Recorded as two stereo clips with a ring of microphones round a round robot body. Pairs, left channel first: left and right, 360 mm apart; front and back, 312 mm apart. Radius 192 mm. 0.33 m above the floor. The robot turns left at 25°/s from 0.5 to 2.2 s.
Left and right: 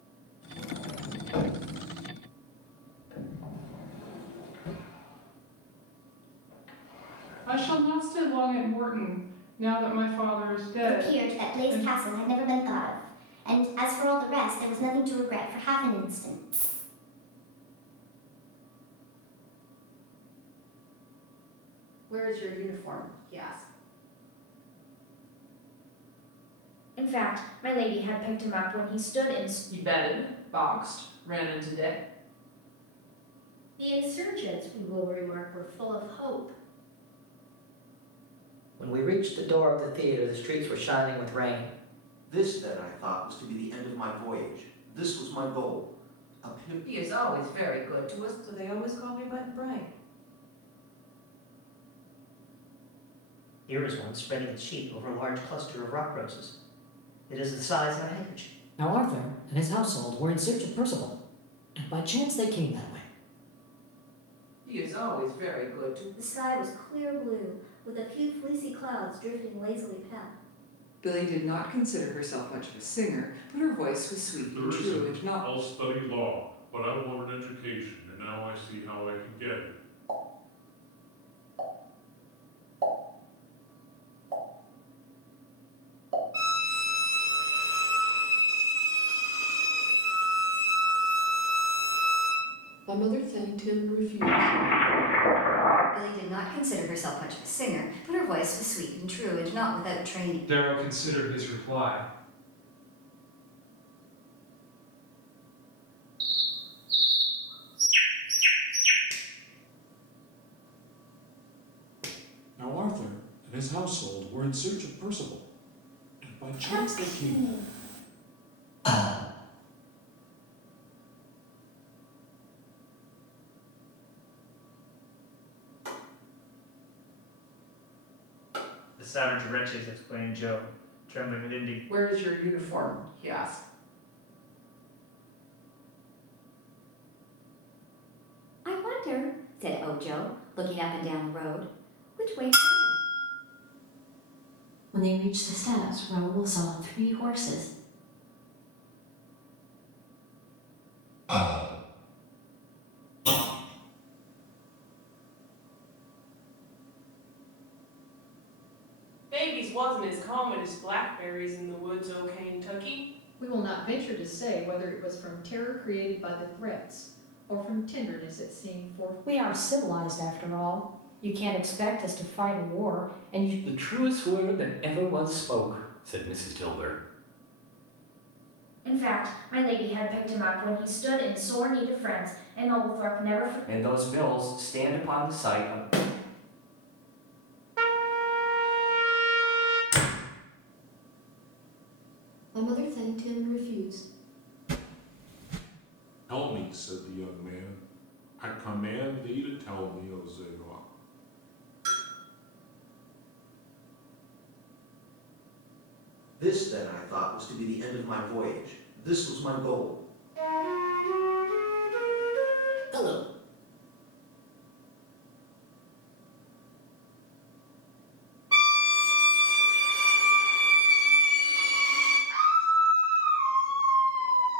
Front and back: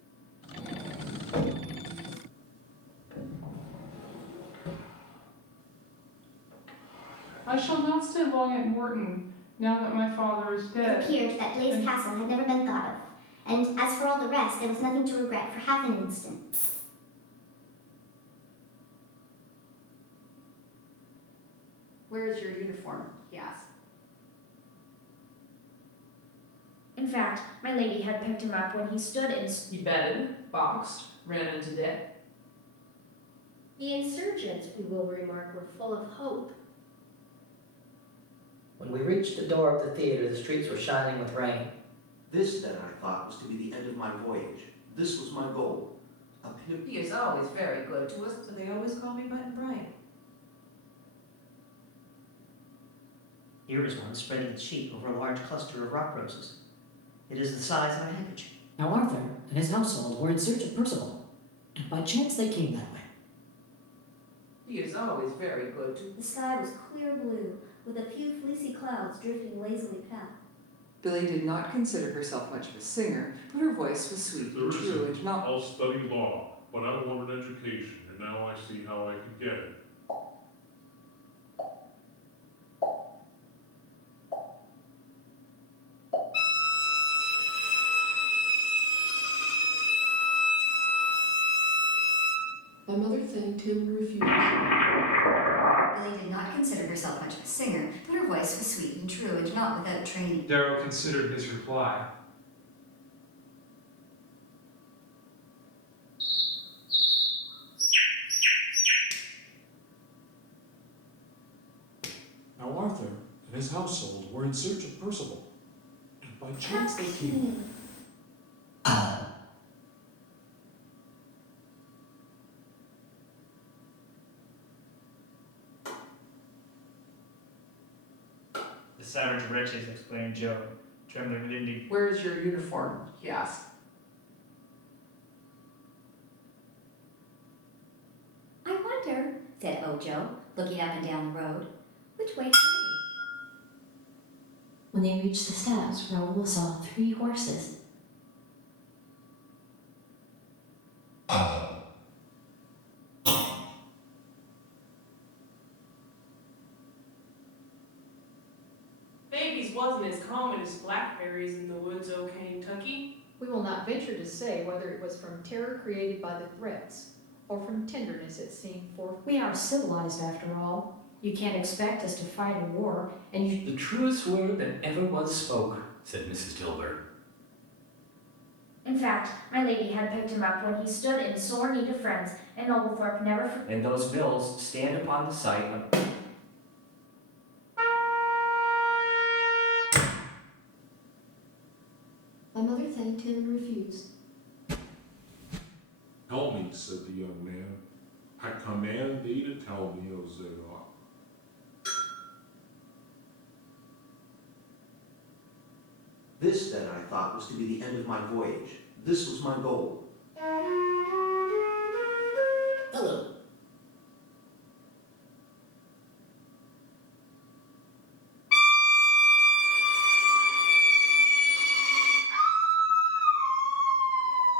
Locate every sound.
0.6 s a sliding door: 90° left, 0.9 m; by 7.9 s 50° left, 0.9 m
7.5 s a woman speaking: 50° right, 1.3 m
10.8 s a woman speaking: 65° right, 1.8 m
16.5 s a dropped coin: 95° right, 1.9 m
22.1 s a woman speaking: 45° right, 1.2 m
27.0 s a woman speaking: 40° left, 1.0 m
29.7 s a woman speaking: 55° right, 1.7 m
33.8 s a woman speaking: 105° right, 2 m
38.8 s a man speaking: 105° right, 1.2 m
42.3 s a man speaking: 75° right, 2 m
46.9 s a woman speaking: 45° right, 2.5 m
48.4 s a woman speaking: 40° left, 1.8 m
53.7 s a man speaking: 65° left, 1.3 m
58.8 s a man speaking: 40° left, 0.9 m
64.7 s a woman speaking: 65° right, 1.4 m
66.2 s a woman speaking: 55° right, 1.3 m
71.0 s a woman speaking: 120° left, 0.9 m
74.4 s a man speaking: 75° right, 1.7 m
80.1 s a pop: 50° right, 0.8 m
86.3 s a violin: 15° right, 0.5 m
92.9 s a woman speaking: 140° right, 1.0 m
94.2 s boiling: 30° left, 1.3 m
95.9 s a woman speaking: 5° left, 1.4 m
100.5 s a man speaking: 50° right, 2 m
106.2 s a bird: 90° right, 1.4 m
109.1 s a finger snap: 10° right, 0.9 m
112.6 s a man speaking: 115° right, 0.9 m
116.5 s a child speaking: 90° right, 1.4 m
118.8 s breathing: 20° left, 0.7 m
125.8 s chopping: 50° right, 2 m
129.0 s a man speaking: 55° left, 1.6 m
131.9 s a woman speaking: 50° right, 1.7 m
138.7 s a woman speaking: 170° left, 0.8 m
142.5 s a bell: 85° right, 1.2 m
144.9 s a woman speaking: 60° right, 1.5 m
151.3 s breathing: straight ahead, 0.6 m
153.2 s a clunk: 130° left, 0.9 m
159.3 s a woman speaking: 20° right, 2.0 m
163.4 s a woman speaking: 105° left, 1.1 m
169.3 s a woman speaking: 35° right, 1.2 m
173.6 s a man speaking: 150° right, 1.0 m
178.8 s a woman speaking: 60° right, 1.9 m
183.7 s a man speaking: 150° right, 1.5 m
185.9 s a snare drum: 75° left, 1.2 m
187.8 s a trumpet: 95° right, 0.5 m
189.9 s a door slam: 135° left, 1.2 m
192.5 s a woman speaking: 50° right, 1.3 m
194.7 s a whoosh: 105° right, 2 m
196.3 s a man speaking: straight behind, 1.2 m
201.8 s a bell: 70° right, 2 m
206.4 s a man speaking: 55° right, 1.2 m
210.4 s a flute: 80° right, 1.0 m
212.9 s a man speaking: 125° right, 1.0 m
218.5 s a violin: 10° right, 1.6 m
222.3 s a scream: 65° right, 1.9 m